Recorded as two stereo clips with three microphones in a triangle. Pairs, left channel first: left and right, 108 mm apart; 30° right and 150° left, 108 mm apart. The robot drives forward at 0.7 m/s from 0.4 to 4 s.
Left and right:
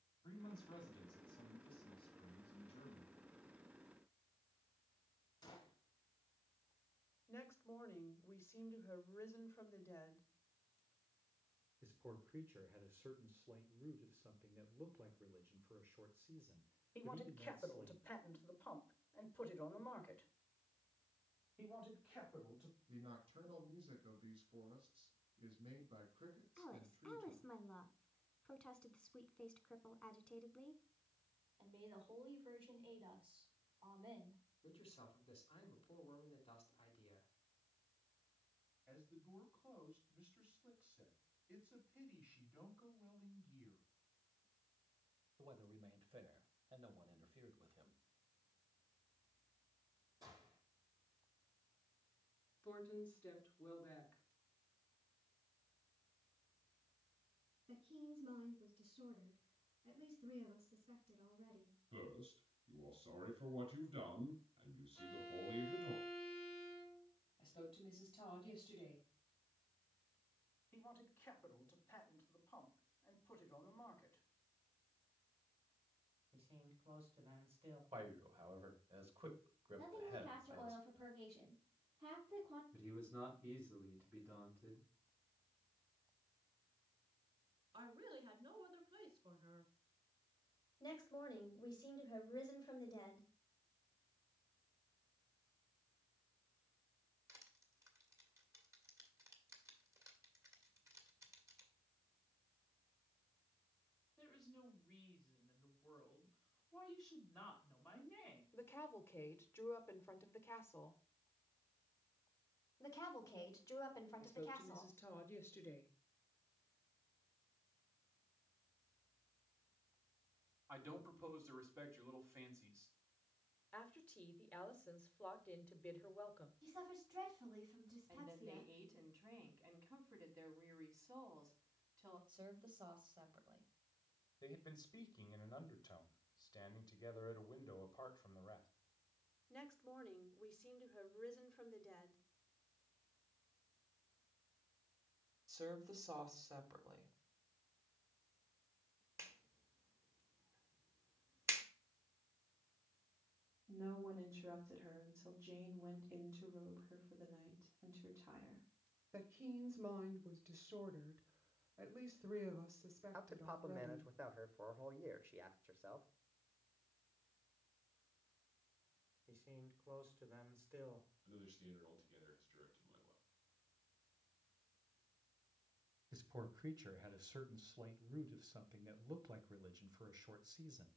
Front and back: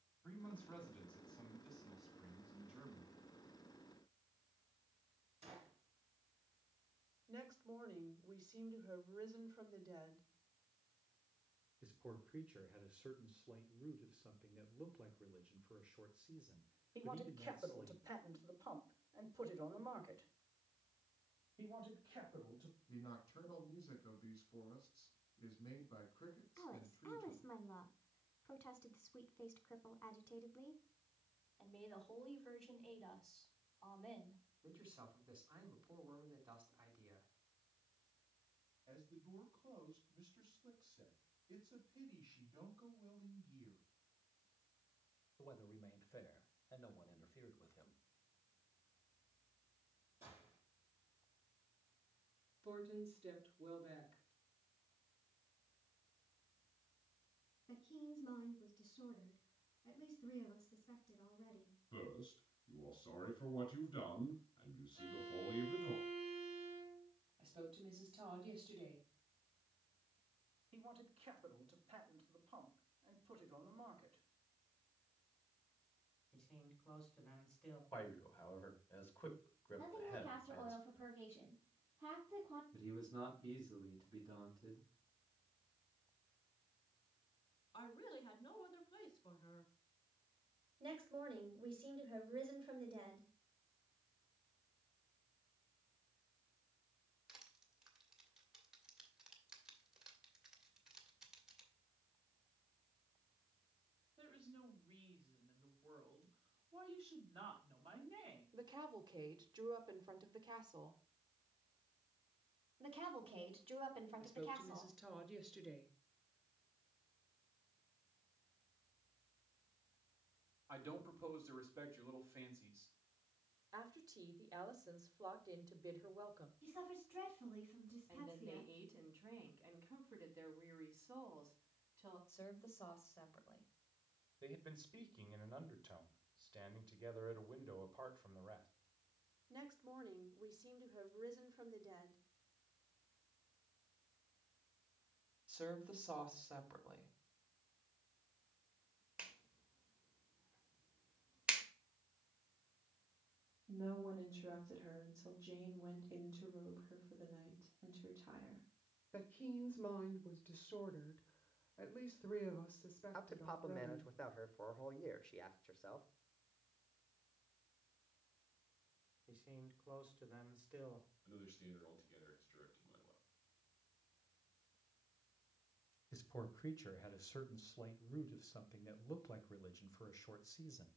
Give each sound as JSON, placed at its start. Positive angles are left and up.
{"t": 0.2, "sound": "a man speaking", "azimuth_deg": 45, "distance_m": 3.0}
{"t": 5.4, "sound": "a gunshot", "azimuth_deg": 140, "distance_m": 2.5}
{"t": 7.3, "sound": "a woman speaking", "azimuth_deg": 140, "distance_m": 1.5}
{"t": 11.8, "sound": "a man speaking", "azimuth_deg": -140, "distance_m": 1.0}
{"t": 16.9, "sound": "a man speaking", "azimuth_deg": 155, "distance_m": 1.4}
{"t": 21.6, "sound": "a man speaking", "azimuth_deg": -175, "distance_m": 2.5}
{"t": 22.9, "sound": "a man speaking", "azimuth_deg": -75, "distance_m": 3.5}
{"t": 26.6, "sound": "a woman speaking", "azimuth_deg": 15, "distance_m": 0.8}
{"t": 31.6, "sound": "a woman speaking", "azimuth_deg": -115, "distance_m": 2.5}
{"t": 34.6, "sound": "a man speaking", "azimuth_deg": 115, "distance_m": 2.5}
{"t": 38.9, "sound": "a man speaking", "azimuth_deg": -170, "distance_m": 3.5}
{"t": 45.4, "sound": "a man speaking", "azimuth_deg": -90, "distance_m": 1.4}
{"t": 50.2, "sound": "a gunshot", "azimuth_deg": -140, "distance_m": 5.5}
{"t": 52.6, "sound": "a woman speaking", "azimuth_deg": 160, "distance_m": 3.0}
{"t": 57.7, "sound": "a woman speaking", "azimuth_deg": -80, "distance_m": 4.0}
{"t": 61.9, "sound": "a man speaking", "azimuth_deg": -75, "distance_m": 3.5}
{"t": 65.0, "sound": "a violin", "azimuth_deg": 175, "distance_m": 4.5}
{"t": 67.4, "sound": "a woman speaking", "azimuth_deg": 125, "distance_m": 2.5}
{"t": 70.7, "sound": "a man speaking", "azimuth_deg": 160, "distance_m": 2.5}
{"t": 76.3, "sound": "a man speaking", "azimuth_deg": -115, "distance_m": 3.5}
{"t": 77.9, "sound": "a man speaking", "azimuth_deg": -100, "distance_m": 2.0}
{"t": 79.8, "sound": "a woman speaking", "azimuth_deg": -140, "distance_m": 4.0}
{"t": 82.7, "sound": "a man speaking", "azimuth_deg": -155, "distance_m": 4.5}
{"t": 87.7, "sound": "a woman speaking", "azimuth_deg": -70, "distance_m": 2.0}
{"t": 90.8, "sound": "a woman speaking", "azimuth_deg": 130, "distance_m": 1.9}
{"t": 97.3, "sound": "crushing", "azimuth_deg": -130, "distance_m": 1.7}
{"t": 104.2, "sound": "a woman speaking", "azimuth_deg": 175, "distance_m": 3.5}
{"t": 108.5, "sound": "a woman speaking", "azimuth_deg": 145, "distance_m": 1.0}
{"t": 112.8, "sound": "a woman speaking", "azimuth_deg": 145, "distance_m": 1.9}
{"t": 114.2, "sound": "a woman speaking", "azimuth_deg": 70, "distance_m": 1.3}
{"t": 120.7, "sound": "a man speaking", "azimuth_deg": -150, "distance_m": 2.0}
{"t": 123.7, "sound": "a woman speaking", "azimuth_deg": 160, "distance_m": 1.1}
{"t": 126.6, "sound": "a woman speaking", "azimuth_deg": -140, "distance_m": 5.0}
{"t": 128.1, "sound": "a woman speaking", "azimuth_deg": -145, "distance_m": 2.0}
{"t": 132.3, "sound": "a woman speaking", "azimuth_deg": -85, "distance_m": 1.4}
{"t": 134.4, "sound": "a man speaking", "azimuth_deg": 125, "distance_m": 1.5}
{"t": 139.5, "sound": "a woman speaking", "azimuth_deg": 170, "distance_m": 1.3}
{"t": 145.5, "sound": "a woman speaking", "azimuth_deg": -135, "distance_m": 1.6}
{"t": 149.2, "sound": "a clap", "azimuth_deg": -135, "distance_m": 0.9}
{"t": 153.7, "sound": "a woman speaking", "azimuth_deg": -150, "distance_m": 2.0}
{"t": 159.1, "sound": "a woman speaking", "azimuth_deg": -80, "distance_m": 0.9}
{"t": 163.1, "sound": "a man speaking", "azimuth_deg": -100, "distance_m": 0.8}
{"t": 169.3, "sound": "a man speaking", "azimuth_deg": -140, "distance_m": 1.3}
{"t": 171.2, "sound": "a man speaking", "azimuth_deg": -95, "distance_m": 4.5}
{"t": 176.1, "sound": "a man speaking", "azimuth_deg": -70, "distance_m": 1.0}